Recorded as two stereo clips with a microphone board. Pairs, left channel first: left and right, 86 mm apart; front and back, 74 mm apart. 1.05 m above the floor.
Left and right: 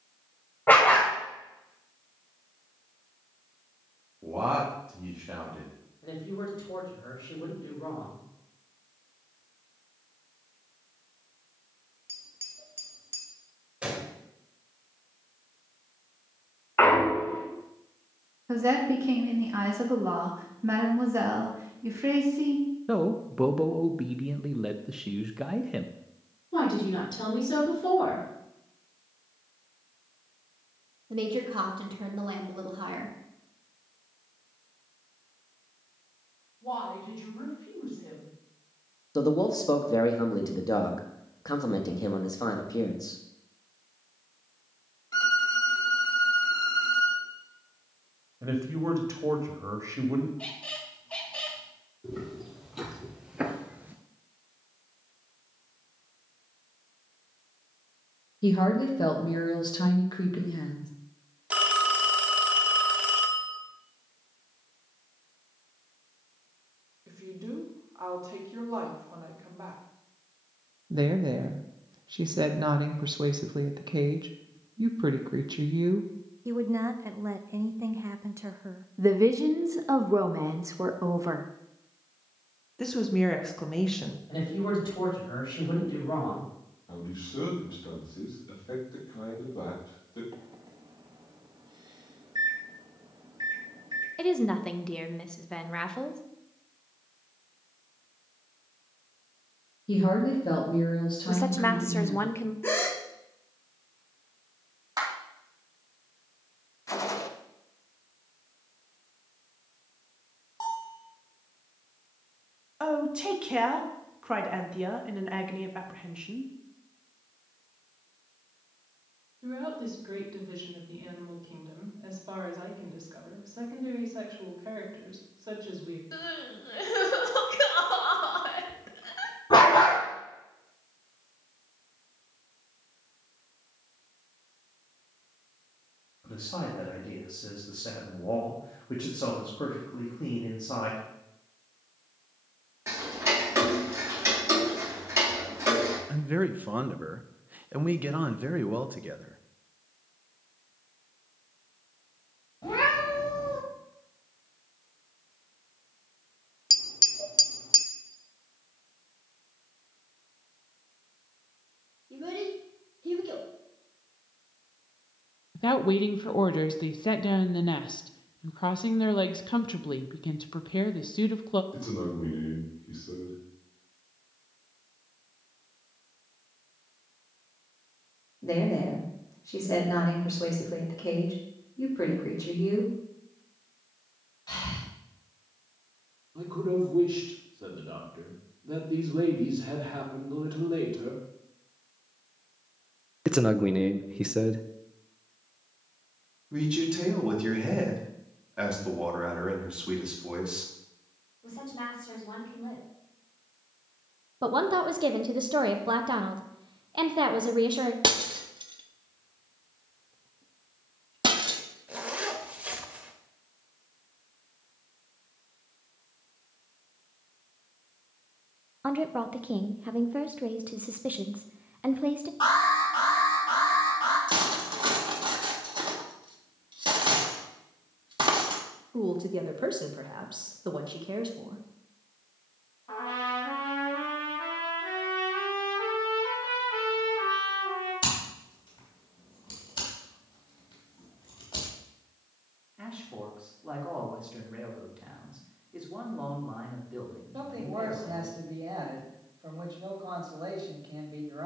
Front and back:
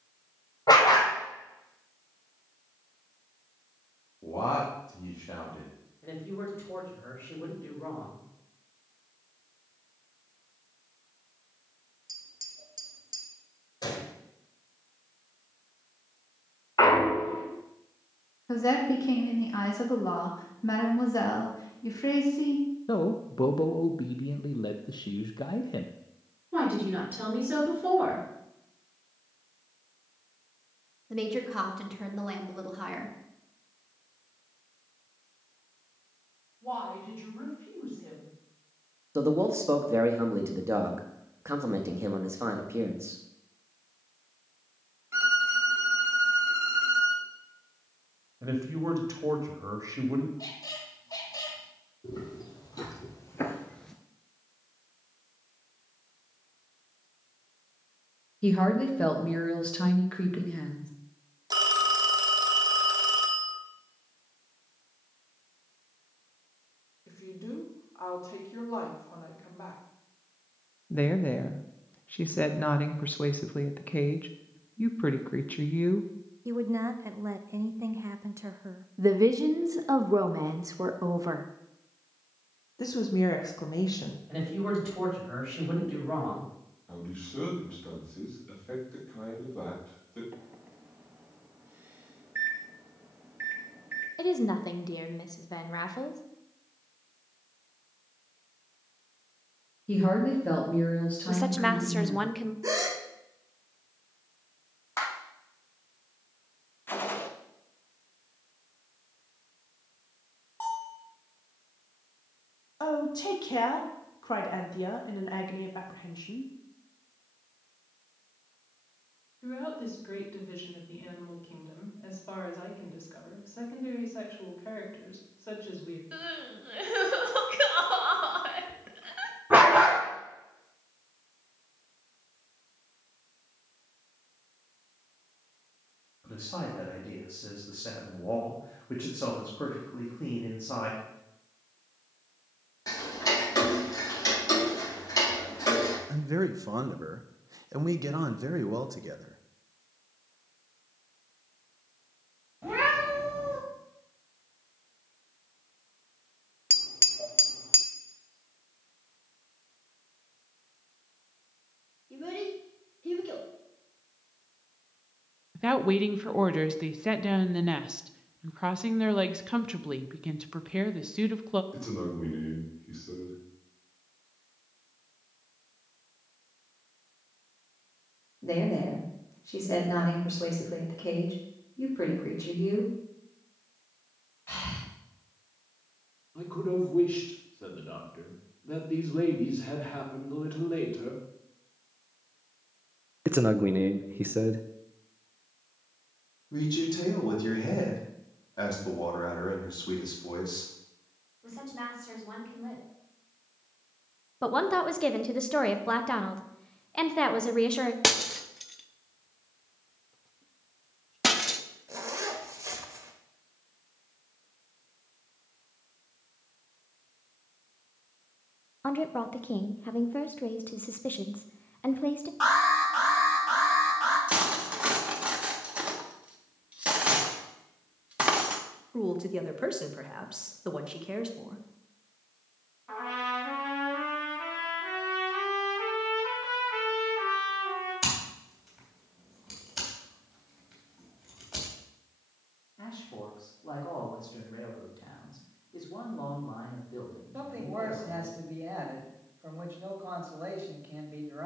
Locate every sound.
0.7 s a dog barking: 20° left, 2 m
4.2 s a man speaking: 25° right, 2.0 m
6.0 s a man speaking: 60° left, 4.5 m
12.1 s tapping: 150° right, 1.3 m
13.8 s a gunshot: 15° right, 1.5 m
16.8 s a clunk: 30° left, 1.6 m
18.5 s a woman speaking: 35° right, 1.5 m
22.9 s a man speaking: 10° right, 0.6 m
26.5 s a woman speaking: 110° left, 4 m
31.1 s a woman speaking: 95° right, 1.7 m
36.6 s a woman speaking: 65° left, 5 m
39.1 s a man speaking: 130° left, 1.2 m
45.1 s a violin: 130° left, 1.9 m
48.4 s a man speaking: 140° right, 1.5 m
50.4 s a squeak: 15° left, 1.3 m
52.0 s footsteps: straight ahead, 2.5 m; by 54.0 s 80° right, 1.1 m
58.4 s a woman speaking: 75° left, 1.3 m
61.5 s a phone ringing: 160° right, 1.0 m
67.1 s a woman speaking: 45° right, 2 m
70.9 s a woman speaking: 65° right, 0.6 m
76.5 s a woman speaking: 140° right, 0.6 m
79.0 s a woman speaking: 140° right, 0.8 m
82.8 s a woman speaking: 5° left, 0.7 m
84.3 s a man speaking: 85° left, 5.5 m
86.9 s a man speaking: 75° left, 5 m
90.3 s a microwave: 115° right, 1.2 m
94.2 s a woman speaking: 10° left, 0.8 m
99.9 s a woman speaking: 70° left, 1.4 m
101.3 s a woman speaking: 90° left, 0.6 m
102.6 s a gasp: 150° left, 1.2 m
105.0 s a clap: 50° right, 2.5 m
106.9 s a gunshot: 55° left, 0.7 m
110.6 s a bell: 60° left, 2.5 m
112.8 s a woman speaking: 10° right, 1.4 m
119.4 s a woman speaking: 60° right, 2.5 m
126.1 s crying: 115° left, 1.2 m
129.5 s a dog barking: 110° left, 4 m
136.2 s a man speaking: 60° left, 1.6 m
142.9 s ticking: 35° right, 1.8 m
146.1 s a man speaking: 160° right, 0.6 m
152.6 s a cat meowing: 115° left, 3 m
156.7 s tapping: 55° left, 0.5 m
162.1 s a child speaking: 70° right, 2 m
165.6 s a woman speaking: 100° left, 0.5 m
171.7 s a man speaking: 85° left, 3.5 m
178.4 s a woman speaking: 45° left, 2.5 m
184.5 s breathing: 60° left, 3.5 m
186.3 s a man speaking: 70° right, 2 m
193.2 s a man speaking: 165° right, 0.6 m
196.5 s a man speaking: 10° right, 2 m
201.4 s a woman speaking: 90° left, 5.5 m
204.4 s a woman speaking: 80° right, 0.8 m
208.0 s breaking glass: 90° right, 0.7 m
211.9 s a zipper: 155° right, 1.0 m
218.8 s a woman speaking: 35° right, 0.7 m
222.4 s an alarm: 90° left, 4.5 m
224.3 s cutlery clinking: 105° right, 1.1 m
228.9 s a woman speaking: 100° right, 1.2 m
232.9 s a trumpet: 80° left, 4 m
238.0 s scissors: 95° left, 3 m
242.8 s a man speaking: 15° right, 2.5 m
247.3 s a man speaking: 115° right, 2.5 m